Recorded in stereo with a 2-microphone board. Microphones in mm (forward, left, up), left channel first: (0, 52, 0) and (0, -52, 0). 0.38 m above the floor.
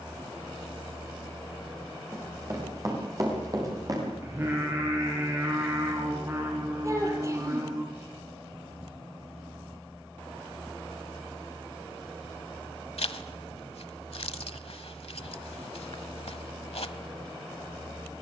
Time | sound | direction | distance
2.1 | running footsteps | 30° right (ahead or behind) | 7.5 m
4.2 | singing | 30° right (ahead or behind) | 8.5 m
6.8 | a child speaking | 30° right (ahead or behind) | 6 m
13.0 | a zipper | 75° left (ahead or behind) | 0.8 m